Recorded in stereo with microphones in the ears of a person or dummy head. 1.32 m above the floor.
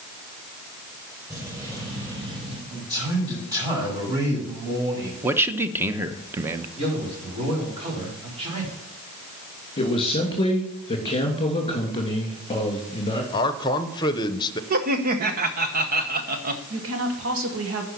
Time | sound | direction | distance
1.3 | keys jangling | 15° right (ahead or behind) | 3 m
2.7 | a man speaking | 25° right (ahead or behind) | 5.5 m
5.2 | a man speaking | 15° right (ahead or behind) | 0.8 m
6.8 | a man speaking | 35° right (ahead or behind) | 4.5 m
9.8 | a man speaking | 25° left (ahead or behind) | 2.5 m
13.3 | a man speaking | 25° left (ahead or behind) | 0.8 m
14.7 | laughter | 50° right (ahead or behind) | 1.0 m
16.7 | a woman speaking | 70° right (ahead or behind) | 1.4 m